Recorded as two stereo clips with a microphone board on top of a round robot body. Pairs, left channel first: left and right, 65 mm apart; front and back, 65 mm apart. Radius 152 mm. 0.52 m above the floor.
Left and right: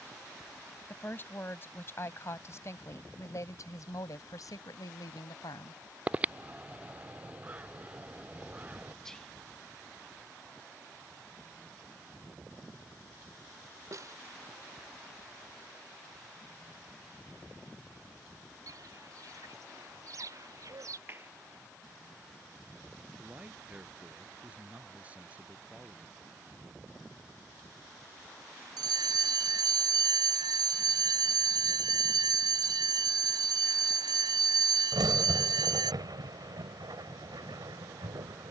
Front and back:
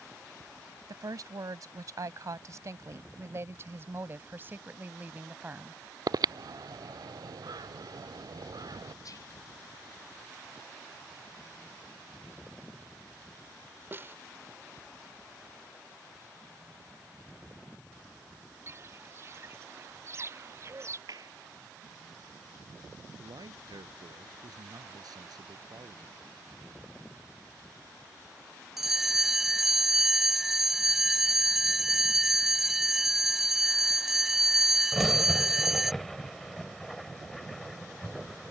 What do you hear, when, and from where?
0.9 s a woman speaking: 150° left; by 5.8 s 110° left
6.1 s breathing: 160° right
9.1 s whispering: 10° left
13.9 s a snare drum: 125° right
18.7 s footsteps: 125° right; by 21.0 s 130° right
21.1 s a clap: 145° right
23.2 s a man speaking: 160° right
28.8 s a bell: 90° right
34.9 s a crack: 85° right